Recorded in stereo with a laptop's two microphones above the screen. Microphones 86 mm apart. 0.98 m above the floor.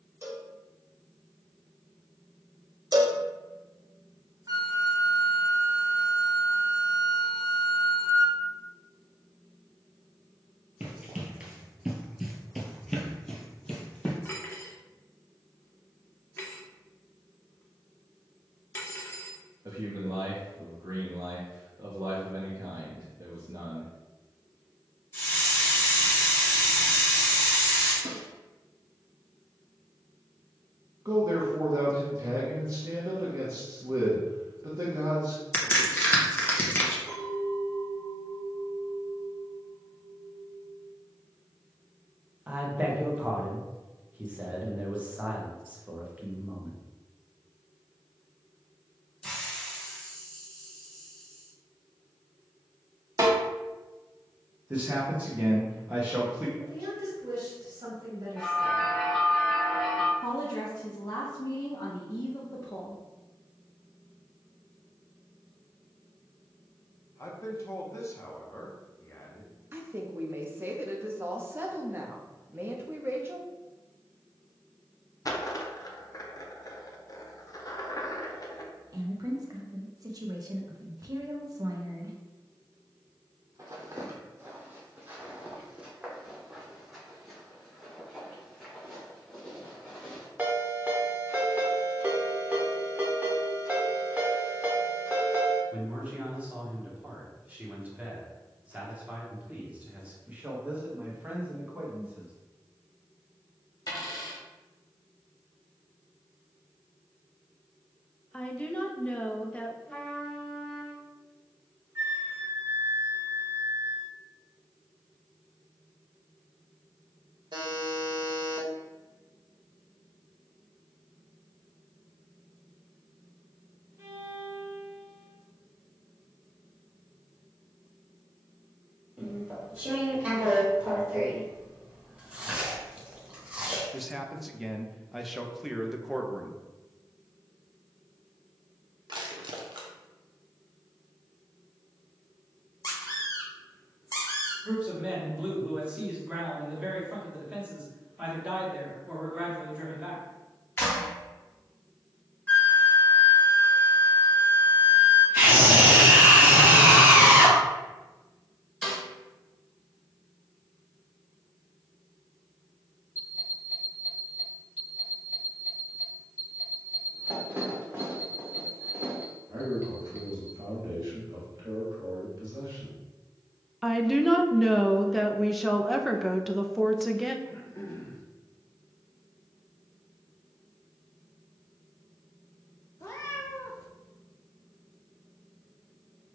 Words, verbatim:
Of human life, of green life, of life of any kind, there was none. Go therefore thou to the tag, and stand up against its lid, that the gods... I beg your pardon, he said, and there was silence for a few moments. This happens again, I shall plead. Leon just wished something better still. Paul addressed his last meeting on the eve of the poll. I've been told this, however, he added. I think we may say that it is all settled now. Mayn't we, Rachel? And the prince got the situation of imperial swineherd. When Morgiana saw him depart, she went to bed, satisfied and pleased to have... We shall visit my friends and acquaintances. I do not know that... Chewing number part three. This happens again, I shall clear the courtroom. Groups of men in blue who had seized ground in the very front of the defenses either died there or were gradually driven back. Agriculture was the foundation of territorial possession. I do not know that we shall ever go to the forts again.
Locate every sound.
0.2 s a cowbell: 35° right (ahead or behind), 1.0 m
2.9 s a cowbell: 55° right (ahead or behind), 0.5 m
4.5 s a flute: 50° right (ahead or behind), 0.6 m
10.8 s running footsteps: 20° right (ahead or behind), 1.1 m; by 14.2 s 15° left (ahead or behind), 1.6 m
14.2 s cutlery clinking: 30° left (ahead or behind), 1.0 m
19.6 s a man speaking: 40° right (ahead or behind), 0.7 m
25.1 s a hiss: 30° left (ahead or behind), 1.0 m
28.1 s a snare drum: 65° right (ahead or behind), 0.7 m
31.1 s a man speaking: 45° right (ahead or behind), 0.9 m
35.5 s a crack: 25° left (ahead or behind), 0.6 m
37.1 s a clink: 15° left (ahead or behind), 2 m
42.5 s a man speaking: 20° right (ahead or behind), 0.7 m
49.2 s a hiss: 10° left (ahead or behind), 1.2 m
53.2 s a snare drum: 45° right (ahead or behind), 1.0 m
54.7 s a man speaking: 25° right (ahead or behind), 0.6 m
56.6 s a woman speaking: 60° right (ahead or behind), 1.8 m
58.4 s a bell: 5° left (ahead or behind), 0.7 m
60.2 s a woman speaking: 45° left (ahead or behind), 0.8 m
67.2 s a man speaking: 35° left (ahead or behind), 0.8 m
69.7 s a woman speaking: 30° right (ahead or behind), 0.7 m
75.2 s a dropped coin: 45° left (ahead or behind), 0.5 m
78.9 s a woman speaking: 45° right (ahead or behind), 0.7 m
83.6 s footsteps: 40° right (ahead or behind), 1.6 m; by 90.3 s 10° left (ahead or behind), 4 m
90.4 s a ringtone: 20° right (ahead or behind), 0.8 m
95.7 s a man speaking: 20° right (ahead or behind), 1.0 m
100.3 s a man speaking: 20° right (ahead or behind), 0.8 m
103.9 s a dropped coin: 55° left (ahead or behind), 1.6 m
108.3 s a woman speaking: 15° left (ahead or behind), 0.8 m
109.8 s a trumpet: 15° left (ahead or behind), 1.8 m
112.0 s a flute: 35° right (ahead or behind), 1.0 m
117.5 s a buzzer: 65° right (ahead or behind), 0.8 m
124.0 s a violin: 50° right (ahead or behind), 1.3 m
129.2 s chewing: 15° right (ahead or behind), 0.7 m
133.9 s a man speaking: centre (ahead or behind), 0.6 m
139.1 s crushing: 70° right (ahead or behind), 0.6 m
142.8 s a squeak: 45° left (ahead or behind), 2 m
144.7 s a man speaking: 15° right (ahead or behind), 1.0 m
150.8 s a clap: 30° left (ahead or behind), 1.6 m
152.5 s a flute: 20° left (ahead or behind), 0.8 m
155.4 s a scream: 20° right (ahead or behind), 1.6 m
158.8 s a snare drum: 10° left (ahead or behind), 1.8 m
163.2 s an alarm clock: 30° right (ahead or behind), 0.8 m
169.5 s a man speaking: 50° right (ahead or behind), 1.6 m
173.8 s a woman speaking: centre (ahead or behind), 0.5 m
177.4 s throat clearing: 35° left (ahead or behind), 0.9 m
183.0 s a cat meowing: 35° left (ahead or behind), 0.6 m